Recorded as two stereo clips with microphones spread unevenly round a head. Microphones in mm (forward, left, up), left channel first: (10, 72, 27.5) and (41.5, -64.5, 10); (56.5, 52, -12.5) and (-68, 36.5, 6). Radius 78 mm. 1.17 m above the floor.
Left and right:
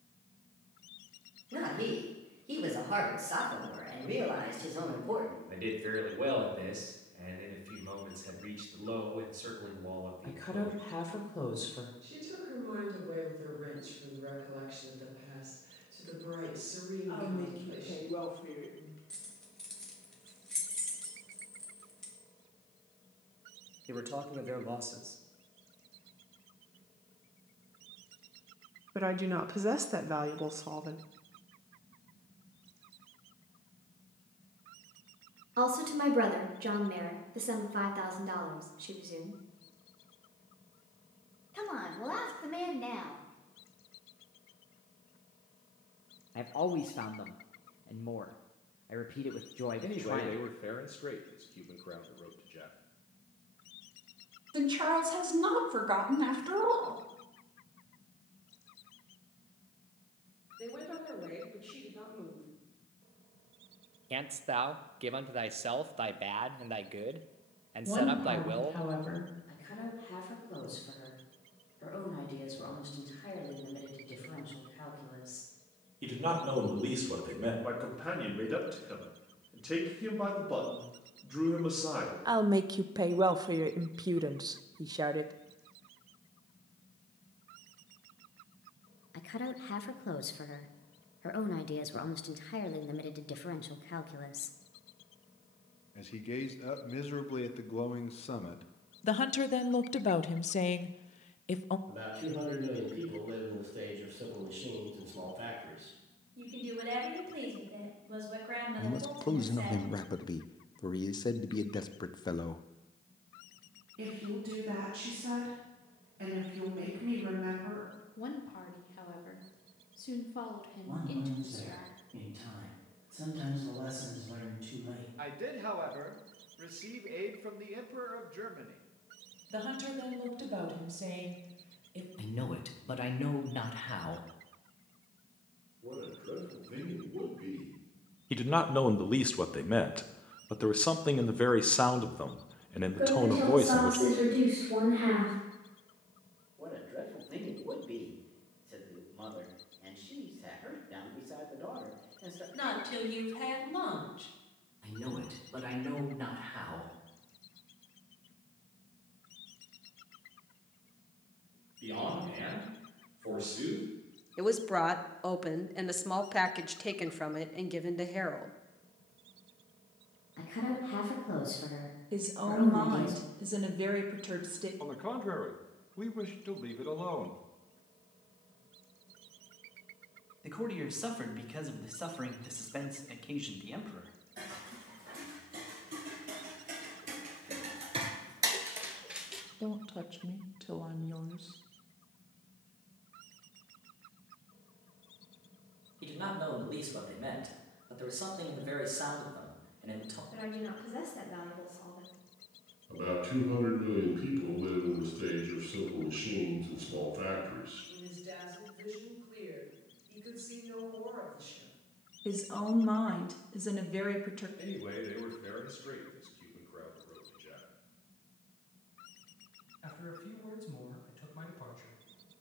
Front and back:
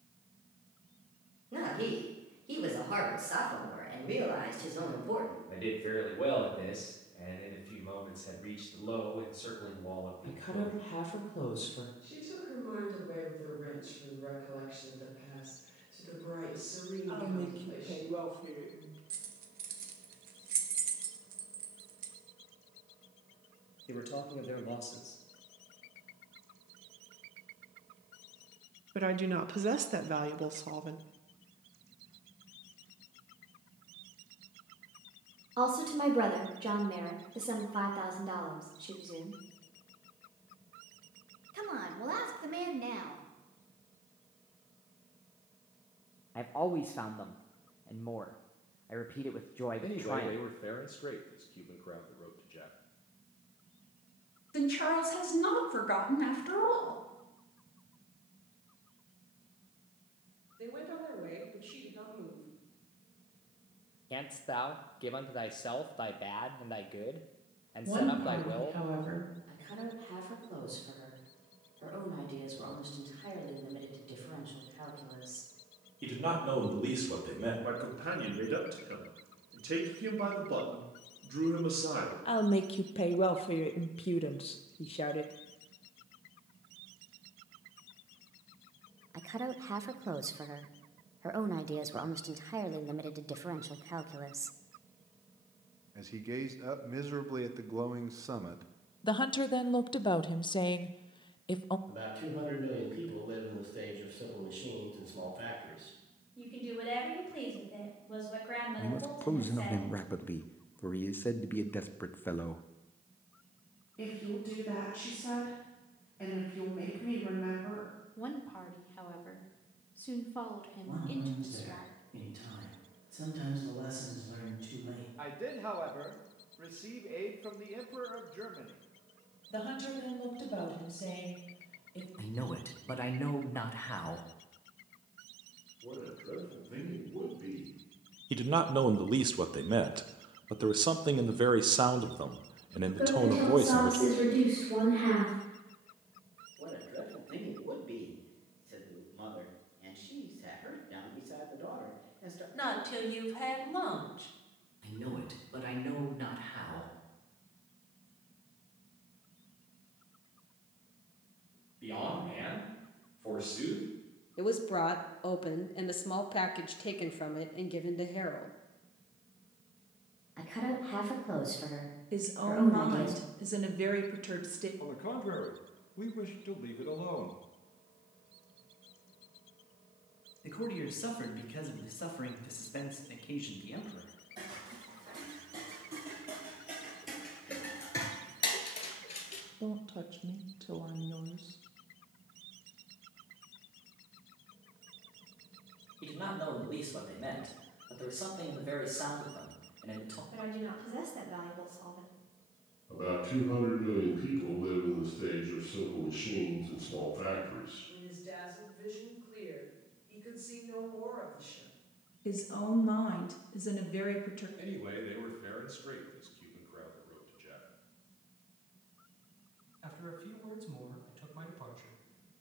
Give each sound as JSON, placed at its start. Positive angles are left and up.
{"t": 1.5, "sound": "a woman speaking", "azimuth_deg": -115, "distance_m": 4.0}
{"t": 5.5, "sound": "a man speaking", "azimuth_deg": -55, "distance_m": 3.0}
{"t": 10.2, "sound": "a woman speaking", "azimuth_deg": 35, "distance_m": 1.5}
{"t": 12.0, "sound": "a woman speaking", "azimuth_deg": -95, "distance_m": 6.0}
{"t": 17.1, "sound": "a woman speaking", "azimuth_deg": 135, "distance_m": 3.5}
{"t": 19.1, "sound": "keys jangling", "azimuth_deg": -170, "distance_m": 1.2}
{"t": 23.9, "sound": "a man speaking", "azimuth_deg": -10, "distance_m": 1.2}
{"t": 28.9, "sound": "a woman speaking", "azimuth_deg": -140, "distance_m": 0.6}
{"t": 35.6, "sound": "a woman speaking", "azimuth_deg": -110, "distance_m": 1.5}
{"t": 41.5, "sound": "a woman speaking", "azimuth_deg": -175, "distance_m": 1.6}
{"t": 46.4, "sound": "a man speaking", "azimuth_deg": 75, "distance_m": 0.5}
{"t": 49.8, "sound": "a man speaking", "azimuth_deg": 55, "distance_m": 0.8}
{"t": 54.5, "sound": "a woman speaking", "azimuth_deg": -20, "distance_m": 1.6}
{"t": 60.6, "sound": "a woman speaking", "azimuth_deg": -170, "distance_m": 3.5}
{"t": 64.1, "sound": "a man speaking", "azimuth_deg": -45, "distance_m": 0.5}
{"t": 67.8, "sound": "a woman speaking", "azimuth_deg": -175, "distance_m": 4.0}
{"t": 69.5, "sound": "a woman speaking", "azimuth_deg": 150, "distance_m": 4.5}
{"t": 76.0, "sound": "a man speaking", "azimuth_deg": -120, "distance_m": 2.5}
{"t": 77.6, "sound": "a man speaking", "azimuth_deg": -165, "distance_m": 2.0}
{"t": 82.2, "sound": "a woman speaking", "azimuth_deg": -25, "distance_m": 0.6}
{"t": 89.1, "sound": "a woman speaking", "azimuth_deg": 120, "distance_m": 0.8}
{"t": 96.0, "sound": "a man speaking", "azimuth_deg": 125, "distance_m": 0.7}
{"t": 99.0, "sound": "a woman speaking", "azimuth_deg": 60, "distance_m": 0.5}
{"t": 101.9, "sound": "a man speaking", "azimuth_deg": -125, "distance_m": 3.5}
{"t": 106.4, "sound": "a woman speaking", "azimuth_deg": -80, "distance_m": 4.5}
{"t": 108.8, "sound": "a man speaking", "azimuth_deg": 55, "distance_m": 0.6}
{"t": 114.0, "sound": "a woman speaking", "azimuth_deg": -75, "distance_m": 2.5}
{"t": 118.2, "sound": "a woman speaking", "azimuth_deg": 80, "distance_m": 2.0}
{"t": 120.8, "sound": "a man speaking", "azimuth_deg": -125, "distance_m": 3.0}
{"t": 125.2, "sound": "a man speaking", "azimuth_deg": -95, "distance_m": 1.2}
{"t": 129.5, "sound": "a woman speaking", "azimuth_deg": -50, "distance_m": 2.5}
{"t": 132.2, "sound": "a man speaking", "azimuth_deg": 65, "distance_m": 0.9}
{"t": 135.8, "sound": "a man speaking", "azimuth_deg": -105, "distance_m": 5.0}
{"t": 138.3, "sound": "a man speaking", "azimuth_deg": -170, "distance_m": 0.5}
{"t": 143.0, "sound": "a woman speaking", "azimuth_deg": -115, "distance_m": 4.0}
{"t": 146.6, "sound": "a man speaking", "azimuth_deg": -155, "distance_m": 3.5}
{"t": 152.5, "sound": "a woman speaking", "azimuth_deg": 75, "distance_m": 3.0}
{"t": 154.8, "sound": "a man speaking", "azimuth_deg": -155, "distance_m": 3.5}
{"t": 161.8, "sound": "a man speaking", "azimuth_deg": -85, "distance_m": 6.0}
{"t": 164.4, "sound": "a woman speaking", "azimuth_deg": 5, "distance_m": 0.8}
{"t": 170.4, "sound": "a woman speaking", "azimuth_deg": 95, "distance_m": 2.0}
{"t": 172.1, "sound": "a woman speaking", "azimuth_deg": -130, "distance_m": 1.3}
{"t": 174.8, "sound": "a man speaking", "azimuth_deg": 20, "distance_m": 1.0}
{"t": 180.4, "sound": "a man speaking", "azimuth_deg": 10, "distance_m": 1.5}
{"t": 184.4, "sound": "footsteps", "azimuth_deg": -120, "distance_m": 3.0}
{"t": 189.6, "sound": "a woman speaking", "azimuth_deg": -140, "distance_m": 0.5}
{"t": 196.0, "sound": "a man speaking", "azimuth_deg": -90, "distance_m": 3.0}
{"t": 200.3, "sound": "a woman speaking", "azimuth_deg": 155, "distance_m": 3.0}
{"t": 202.9, "sound": "a man speaking", "azimuth_deg": -65, "distance_m": 5.0}
{"t": 207.9, "sound": "a woman speaking", "azimuth_deg": -95, "distance_m": 4.5}
{"t": 212.2, "sound": "a woman speaking", "azimuth_deg": 20, "distance_m": 1.0}
{"t": 214.6, "sound": "a man speaking", "azimuth_deg": 150, "distance_m": 3.0}
{"t": 219.8, "sound": "a man speaking", "azimuth_deg": 145, "distance_m": 6.0}